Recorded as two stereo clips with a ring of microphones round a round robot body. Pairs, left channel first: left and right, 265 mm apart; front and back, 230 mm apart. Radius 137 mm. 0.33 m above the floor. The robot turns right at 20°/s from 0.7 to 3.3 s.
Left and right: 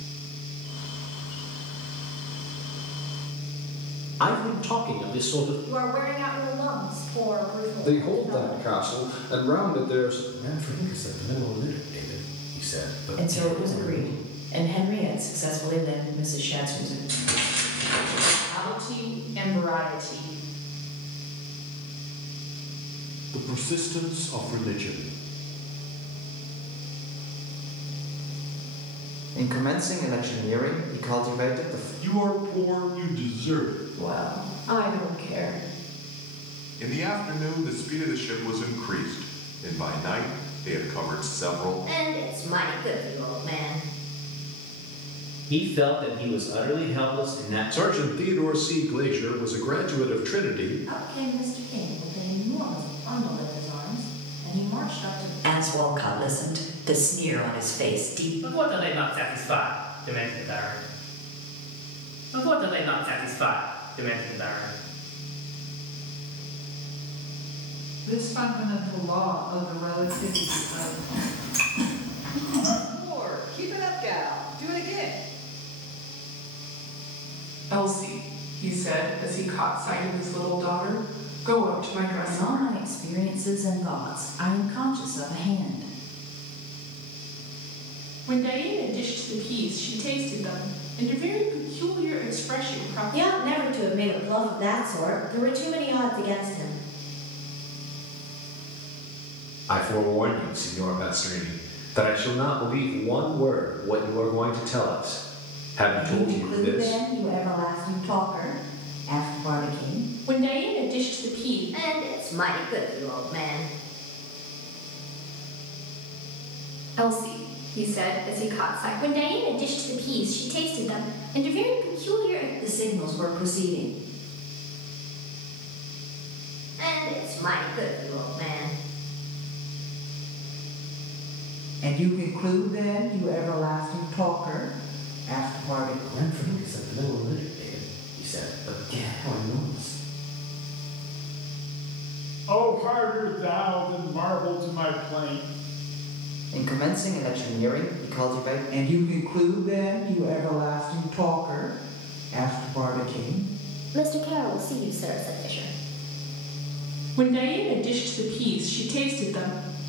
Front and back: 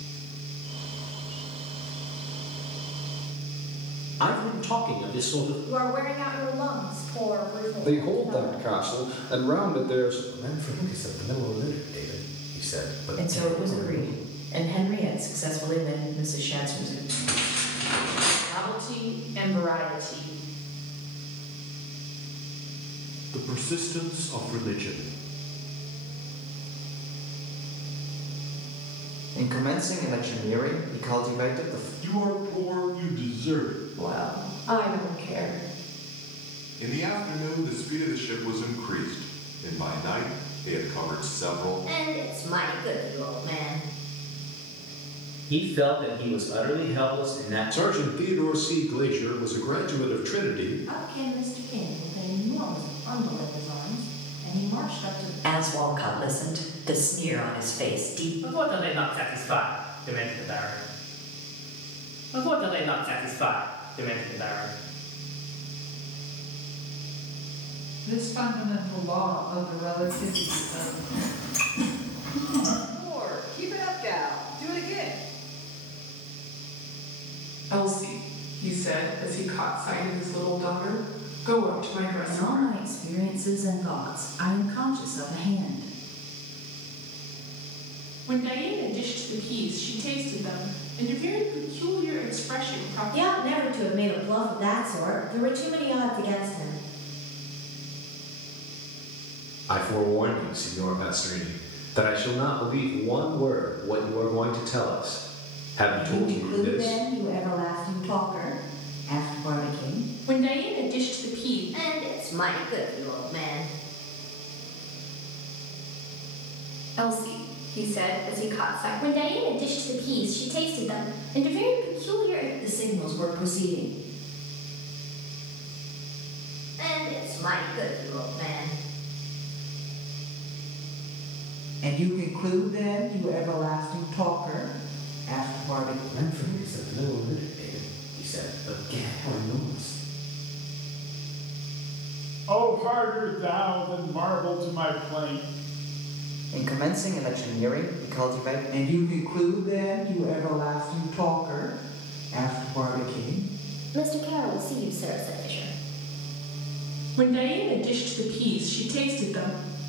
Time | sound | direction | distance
4.2 | a man speaking | 10° left | 0.9 m
5.7 | a woman speaking | 80° right | 1.4 m
7.8 | a man speaking | 105° left | 0.8 m
10.3 | a man speaking | 60° left | 1.1 m
13.2 | a woman speaking | 115° right | 1.7 m
17.1 | tearing paper | 85° right | 1.6 m
18.4 | a woman speaking | 70° left | 1.3 m
23.3 | a man speaking | 110° right | 0.9 m
29.4 | a man speaking | 140° right | 0.9 m
32.0 | a man speaking | 75° right | 1.9 m
34.0 | a woman speaking | 80° left | 1.2 m
36.8 | a man speaking | straight ahead | 1.1 m
41.9 | a woman speaking | 135° right | 1.3 m
45.5 | a man speaking | 160° right | 2 m
47.7 | a man speaking | 10° left | 1.0 m
50.9 | a woman speaking | 45° right | 2 m
55.4 | a woman speaking | 95° right | 1.1 m
58.4 | a man speaking | 105° right | 1.8 m
62.3 | a man speaking | 60° right | 1.4 m
68.0 | a woman speaking | 135° right | 1.8 m
70.0 | chewing | 65° right | 2 m
72.9 | a woman speaking | 70° right | 0.9 m
77.7 | a woman speaking | 35° right | 2 m
82.3 | a woman speaking | 160° right | 1.8 m
88.3 | a woman speaking | 120° right | 2 m
93.1 | a woman speaking | 135° right | 1.8 m
99.7 | a man speaking | 25° left | 1.1 m
106.0 | a woman speaking | 35° right | 1.2 m
110.3 | a woman speaking | 25° right | 1.7 m
111.7 | a woman speaking | 10° left | 0.9 m
117.0 | a woman speaking | 70° right | 2 m
119.0 | a woman speaking | 100° right | 1.6 m
122.6 | a woman speaking | 105° right | 2 m
126.8 | a woman speaking | 65° right | 1.7 m
131.8 | a woman speaking | 175° right | 1.8 m
136.1 | a man speaking | 30° right | 1.0 m
142.5 | a man speaking | 120° left | 1.0 m
146.5 | a man speaking | 125° left | 0.9 m
148.7 | a woman speaking | 55° right | 0.9 m
153.9 | a woman speaking | 145° right | 0.8 m
157.2 | a woman speaking | 160° right | 1.8 m